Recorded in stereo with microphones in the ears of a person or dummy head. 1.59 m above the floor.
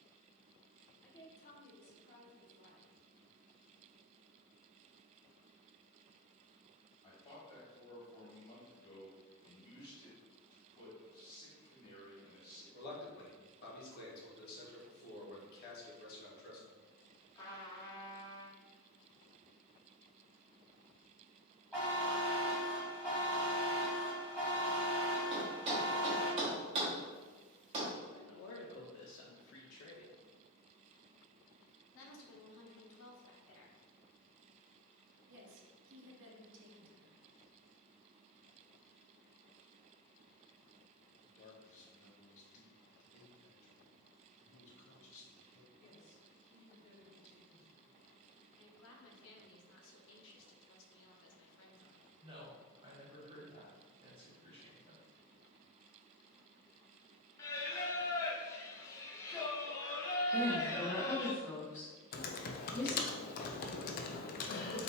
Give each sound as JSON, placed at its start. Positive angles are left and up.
{"t": 1.0, "sound": "a woman speaking", "side_deg": 5, "distance_m": 0.8}
{"t": 7.0, "sound": "a man speaking", "side_deg": 25, "distance_m": 1.8}
{"t": 12.7, "sound": "a man speaking", "side_deg": 55, "distance_m": 1.4}
{"t": 17.4, "sound": "a trumpet", "side_deg": 20, "distance_m": 1.4}
{"t": 21.7, "sound": "a buzzer", "side_deg": 0, "distance_m": 1.9}
{"t": 25.3, "sound": "a thud", "side_deg": -30, "distance_m": 1.1}
{"t": 28.1, "sound": "a man speaking", "side_deg": 70, "distance_m": 0.6}
{"t": 31.9, "sound": "a woman speaking", "side_deg": 75, "distance_m": 1.1}
{"t": 35.3, "sound": "a woman speaking", "side_deg": -70, "distance_m": 0.8}
{"t": 41.2, "sound": "a man speaking", "side_deg": 40, "distance_m": 1.1}
{"t": 45.8, "sound": "a woman speaking", "side_deg": 30, "distance_m": 1.7}
{"t": 48.6, "sound": "a woman speaking", "side_deg": 75, "distance_m": 1.1}
{"t": 52.2, "sound": "a woman speaking", "side_deg": -30, "distance_m": 1.5}
{"t": 57.4, "sound": "singing", "side_deg": 20, "distance_m": 0.7}
{"t": 60.3, "sound": "a woman speaking", "side_deg": 20, "distance_m": 1.2}
{"t": 62.1, "sound": "typing on a keyboard", "side_deg": 50, "distance_m": 0.5}